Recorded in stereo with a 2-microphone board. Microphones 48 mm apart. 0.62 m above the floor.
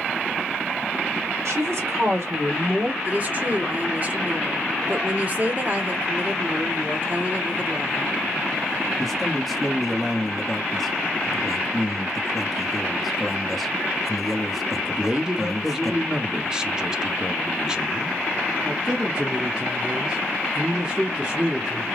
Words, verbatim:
She has caused me more... It is true I am Mister Noble, but when you say that I have committed murder, you are telling a vivid lie. He stumbled slowly along in the darkness. The black moon of the cracky hills around us, and the yellow speck of Lady Doris remembered, suggested Doctor Weasley. I've given to military hills, and you will speak to Sweeterton.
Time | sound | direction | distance
1.4 | a woman speaking | 70° right (ahead or behind) | 2.5 m
3.0 | a woman speaking | 35° right (ahead or behind) | 1.3 m
9.0 | a man speaking | 5° left (ahead or behind) | 1.0 m
15.0 | a man speaking | 15° right (ahead or behind) | 0.8 m
18.6 | a man speaking | 20° right (ahead or behind) | 0.8 m